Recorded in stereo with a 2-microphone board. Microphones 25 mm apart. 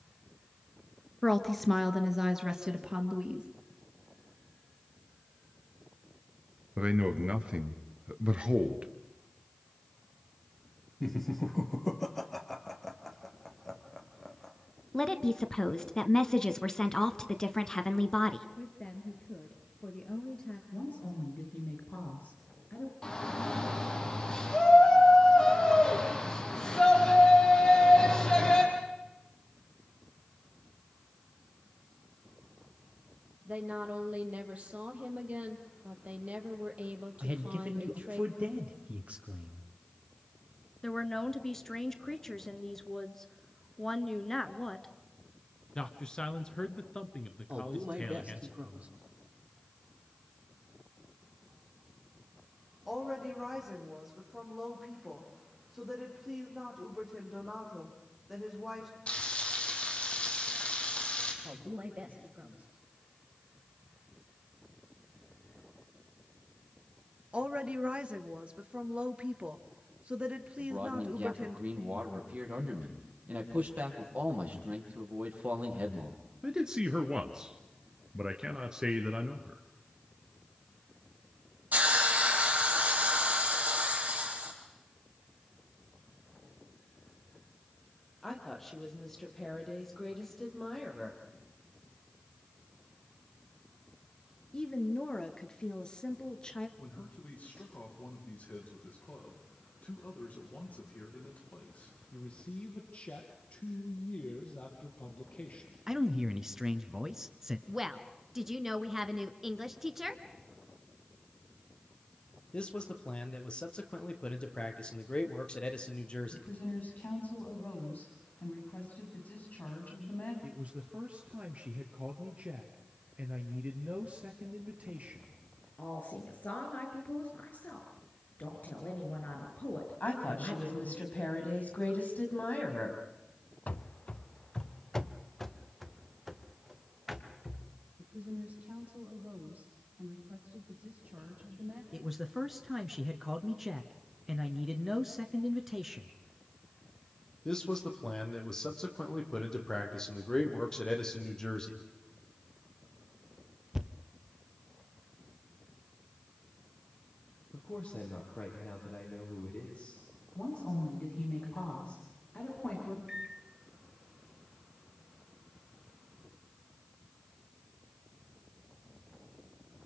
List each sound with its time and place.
1.2 s a woman speaking: 15° left (ahead or behind), 1.6 m; by 3.5 s 40° right (ahead or behind), 2 m
6.8 s a man speaking: 40° right (ahead or behind), 1.6 m
11.0 s laughter: 5° left (ahead or behind), 2 m
14.9 s a woman speaking: 20° left (ahead or behind), 1.1 m
18.6 s a woman speaking: 30° left (ahead or behind), 1.9 m
20.7 s a woman speaking: 80° left, 7 m
23.0 s a shout: 25° left (ahead or behind), 4.5 m
33.5 s a woman speaking: 55° right (ahead or behind), 2.5 m
37.2 s a man speaking: 55° right (ahead or behind), 3 m
40.8 s a woman speaking: 15° left (ahead or behind), 1.1 m
45.8 s a man speaking: 30° left (ahead or behind), 1.2 m
47.5 s a woman speaking: 65° right (ahead or behind), 5 m
52.9 s a woman speaking: 10° right (ahead or behind), 6 m
59.1 s frying: 45° left (ahead or behind), 3.5 m
61.4 s a woman speaking: 75° right (ahead or behind), 5.5 m
67.3 s a woman speaking: 45° right (ahead or behind), 1.4 m
70.6 s a man speaking: 70° right (ahead or behind), 4 m
76.4 s a man speaking: 25° right (ahead or behind), 1.3 m
81.7 s a hiss: 75° right (ahead or behind), 4.5 m
88.2 s a woman speaking: 10° left (ahead or behind), 3.5 m
94.5 s a woman speaking: 30° left (ahead or behind), 1.7 m
96.8 s a man speaking: 65° left (ahead or behind), 6.5 m
102.1 s a man speaking: 55° left (ahead or behind), 2.5 m
105.9 s a man speaking: 15° right (ahead or behind), 1.1 m
107.7 s a woman speaking: 10° right (ahead or behind), 1.3 m
112.5 s a man speaking: 40° left (ahead or behind), 2 m
116.3 s a woman speaking: 80° left, 8 m
120.4 s a man speaking: 50° right (ahead or behind), 2 m
125.8 s a woman speaking: 80° left, 7.5 m
130.0 s a woman speaking: 70° left (ahead or behind), 5.5 m
133.7 s running footsteps: 60° left (ahead or behind), 0.7 m; by 137.7 s 5° right (ahead or behind), 2.5 m
138.0 s a woman speaking: 70° right (ahead or behind), 5.5 m
141.9 s a man speaking: 10° right (ahead or behind), 1.1 m
147.4 s a man speaking: 20° left (ahead or behind), 3.5 m
153.7 s a thud: 15° right (ahead or behind), 0.7 m
157.5 s a man speaking: 55° left (ahead or behind), 3.5 m
160.3 s a woman speaking: 50° left (ahead or behind), 9 m
163.1 s a microwave: 25° right (ahead or behind), 1.4 m